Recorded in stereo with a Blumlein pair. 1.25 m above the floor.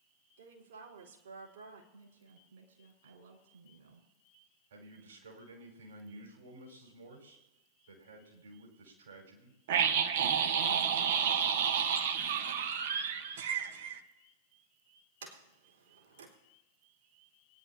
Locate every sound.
0.4 s a woman speaking: 65° right, 3.5 m
1.9 s a woman speaking: 60° right, 4.5 m
4.7 s a man speaking: 65° right, 4.5 m
9.7 s a scream: 55° right, 1.2 m
15.2 s a sliding door: 65° right, 3.5 m